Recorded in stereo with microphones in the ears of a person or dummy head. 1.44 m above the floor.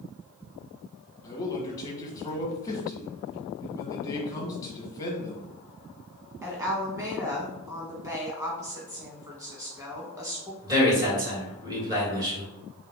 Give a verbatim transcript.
I will undertake to throw up fifty, and when the day comes to defend them. At Alameda, on the bay opposite San Francisco, a school... Very sad, sir, replied Michel.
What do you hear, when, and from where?
1.2 s a man speaking: 20° left (ahead or behind), 1.1 m
6.4 s a woman speaking: 15° right (ahead or behind), 1.2 m
10.6 s a man speaking: 15° right (ahead or behind), 1.9 m